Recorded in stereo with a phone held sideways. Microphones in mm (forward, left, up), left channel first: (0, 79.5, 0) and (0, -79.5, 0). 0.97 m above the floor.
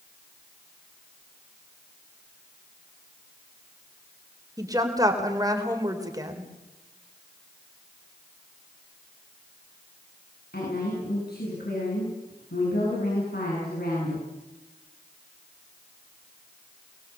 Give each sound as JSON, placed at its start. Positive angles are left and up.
{"t": 4.6, "sound": "a woman speaking", "side_deg": -25, "distance_m": 4.0}
{"t": 10.5, "sound": "a woman speaking", "side_deg": 80, "distance_m": 8.5}